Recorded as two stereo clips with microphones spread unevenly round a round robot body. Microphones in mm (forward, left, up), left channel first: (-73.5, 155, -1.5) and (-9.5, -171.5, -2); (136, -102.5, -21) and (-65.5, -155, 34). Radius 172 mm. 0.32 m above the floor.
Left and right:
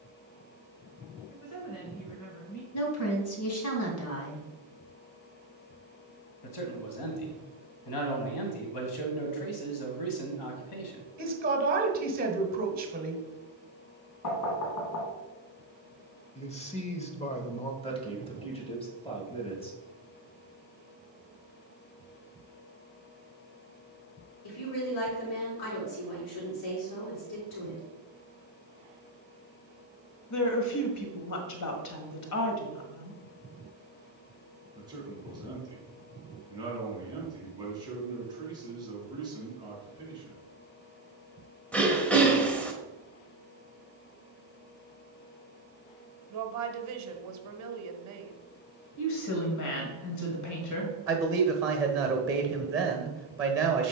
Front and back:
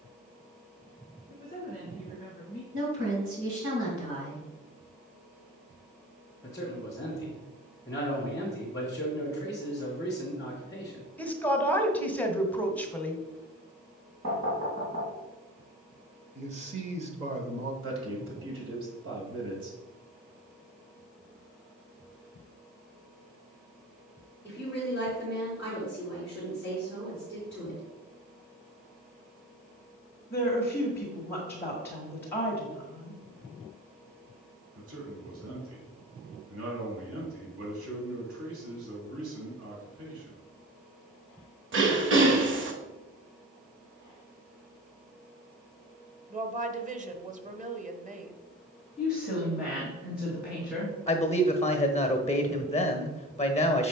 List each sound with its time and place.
1.3 s a woman speaking: 120° left, 3 m
2.7 s a woman speaking: 140° left, 2 m
6.4 s a man speaking: 85° left, 2.0 m
11.2 s a woman speaking: 35° right, 1.1 m
14.2 s knocking: 130° left, 2 m
16.4 s a man speaking: 145° left, 0.9 m
17.8 s a man speaking: 170° left, 2 m
24.4 s a woman speaking: 110° left, 3.5 m
30.3 s a woman speaking: 80° left, 1.5 m
34.8 s a man speaking: 155° right, 3 m
41.7 s throat clearing: 175° right, 1.2 m
46.3 s a woman speaking: 105° right, 1.4 m
49.0 s a woman speaking: 95° left, 1.8 m
51.1 s a man speaking: 5° right, 1.1 m